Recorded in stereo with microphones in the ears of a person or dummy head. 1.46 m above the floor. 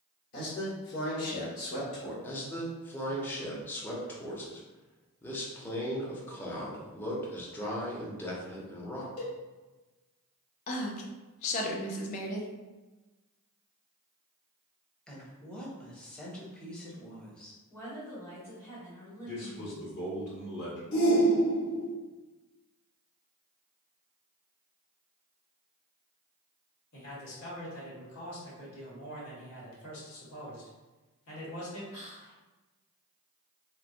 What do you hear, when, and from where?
0.3 s a man speaking: 50° left (ahead or behind), 1.7 m; by 2.1 s 25° left (ahead or behind), 1.1 m
2.2 s a man speaking: 10° left (ahead or behind), 0.7 m
9.2 s a cowbell: 85° left, 0.9 m
10.7 s a woman speaking: 40° left (ahead or behind), 0.6 m
15.1 s a woman speaking: 5° left (ahead or behind), 0.8 m
17.7 s a woman speaking: 20° left (ahead or behind), 1.2 m
19.2 s a man speaking: 65° left (ahead or behind), 1.9 m
20.9 s a shout: 60° left (ahead or behind), 1.7 m
26.9 s a man speaking: 75° left (ahead or behind), 1.6 m
31.9 s whispering: 75° left (ahead or behind), 1.2 m